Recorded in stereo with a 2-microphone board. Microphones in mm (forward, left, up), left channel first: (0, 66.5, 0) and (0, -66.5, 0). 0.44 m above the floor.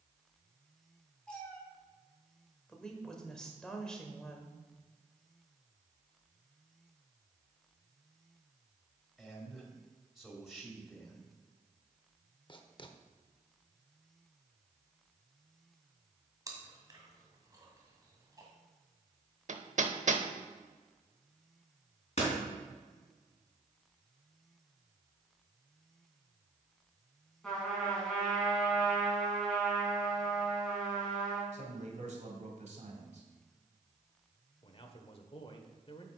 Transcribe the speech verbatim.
The leap was an astonishing one. And so will she then. Suddenly, Ursula broke the silence. When Alfred was a boy, there were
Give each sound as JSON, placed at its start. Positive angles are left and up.
{"t": 1.3, "sound": "a cat meowing", "side_deg": 5, "distance_m": 3.0}
{"t": 2.7, "sound": "a woman speaking", "side_deg": 5, "distance_m": 1.6}
{"t": 9.2, "sound": "a man speaking", "side_deg": 0, "distance_m": 1.6}
{"t": 12.5, "sound": "writing", "side_deg": 35, "distance_m": 0.8}
{"t": 16.5, "sound": "chewing", "side_deg": -25, "distance_m": 2.0}
{"t": 19.5, "sound": "hammering", "side_deg": -60, "distance_m": 0.8}
{"t": 22.2, "sound": "a door slam", "side_deg": 50, "distance_m": 3.5}
{"t": 27.4, "sound": "a trumpet", "side_deg": 5, "distance_m": 3.0}
{"t": 31.5, "sound": "a man speaking", "side_deg": -60, "distance_m": 2.0}
{"t": 34.6, "sound": "a man speaking", "side_deg": 40, "distance_m": 1.1}